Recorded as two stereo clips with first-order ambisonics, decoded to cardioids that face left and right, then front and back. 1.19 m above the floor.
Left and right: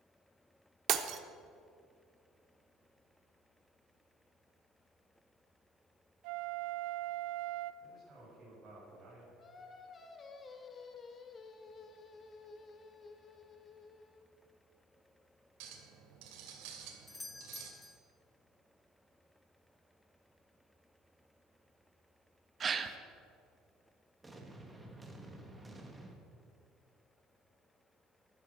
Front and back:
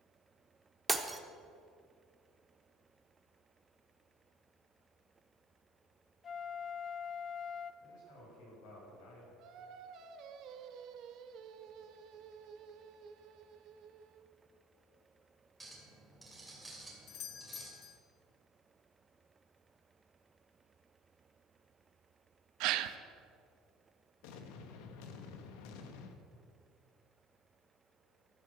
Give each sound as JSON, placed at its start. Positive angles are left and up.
{"t": 0.9, "sound": "breaking glass", "azimuth_deg": -95, "distance_m": 0.9}
{"t": 6.2, "sound": "a flute", "azimuth_deg": -65, "distance_m": 0.6}
{"t": 7.8, "sound": "a man speaking", "azimuth_deg": -20, "distance_m": 7.0}
{"t": 9.4, "sound": "singing", "azimuth_deg": 150, "distance_m": 1.1}
{"t": 15.6, "sound": "a clink", "azimuth_deg": -90, "distance_m": 2.5}
{"t": 17.1, "sound": "a doorbell", "azimuth_deg": 10, "distance_m": 1.0}
{"t": 22.6, "sound": "a gasp", "azimuth_deg": -155, "distance_m": 0.8}
{"t": 24.2, "sound": "an explosion", "azimuth_deg": -5, "distance_m": 1.4}